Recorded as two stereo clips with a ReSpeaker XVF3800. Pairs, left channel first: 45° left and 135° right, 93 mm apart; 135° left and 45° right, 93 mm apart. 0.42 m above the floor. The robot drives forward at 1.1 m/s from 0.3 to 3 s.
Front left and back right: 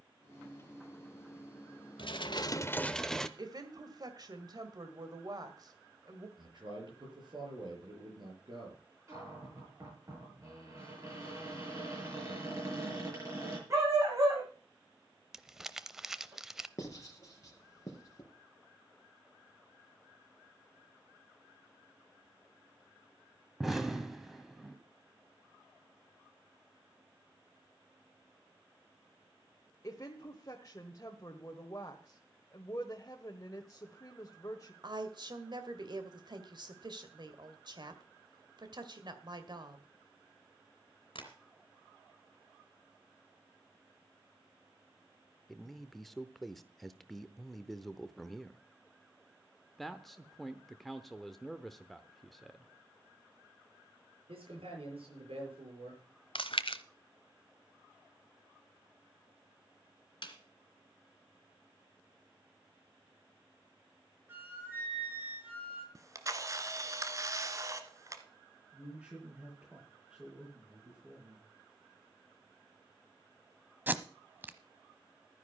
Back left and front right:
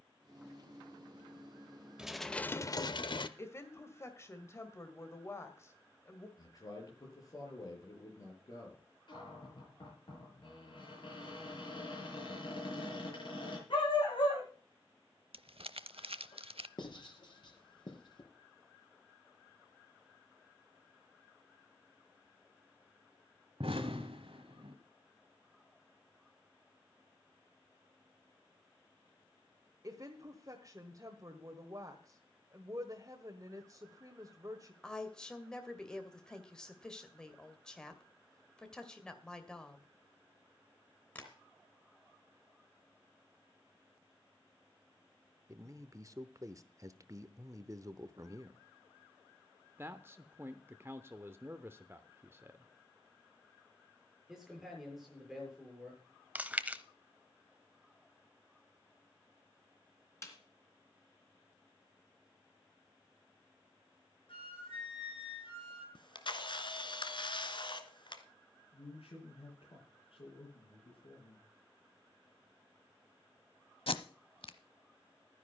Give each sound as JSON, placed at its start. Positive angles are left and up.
{"t": 2.0, "sound": "dishes clattering", "azimuth_deg": 40, "distance_m": 1.0}
{"t": 3.4, "sound": "a woman speaking", "azimuth_deg": -170, "distance_m": 2.0}
{"t": 6.4, "sound": "a man speaking", "azimuth_deg": -175, "distance_m": 7.5}
{"t": 9.1, "sound": "a cupboard door", "azimuth_deg": 170, "distance_m": 8.0}
{"t": 13.7, "sound": "a dog barking", "azimuth_deg": 170, "distance_m": 8.0}
{"t": 15.3, "sound": "crumpling", "azimuth_deg": -50, "distance_m": 0.6}
{"t": 16.8, "sound": "writing", "azimuth_deg": 100, "distance_m": 4.0}
{"t": 23.6, "sound": "an explosion", "azimuth_deg": -50, "distance_m": 1.6}
{"t": 29.8, "sound": "a woman speaking", "azimuth_deg": 0, "distance_m": 1.3}
{"t": 34.8, "sound": "a woman speaking", "azimuth_deg": -145, "distance_m": 2.0}
{"t": 41.1, "sound": "tapping", "azimuth_deg": 70, "distance_m": 3.0}
{"t": 45.5, "sound": "a man speaking", "azimuth_deg": -45, "distance_m": 1.0}
{"t": 49.8, "sound": "a man speaking", "azimuth_deg": -40, "distance_m": 0.8}
{"t": 54.3, "sound": "a man speaking", "azimuth_deg": -130, "distance_m": 8.0}
{"t": 56.4, "sound": "chewing", "azimuth_deg": 30, "distance_m": 0.8}
{"t": 60.2, "sound": "a snare drum", "azimuth_deg": 75, "distance_m": 2.5}
{"t": 64.3, "sound": "a flute", "azimuth_deg": 160, "distance_m": 7.5}
{"t": 66.0, "sound": "a camera shutter", "azimuth_deg": 170, "distance_m": 1.3}
{"t": 68.7, "sound": "a man speaking", "azimuth_deg": 160, "distance_m": 6.5}
{"t": 73.9, "sound": "tape being pulled", "azimuth_deg": 155, "distance_m": 0.9}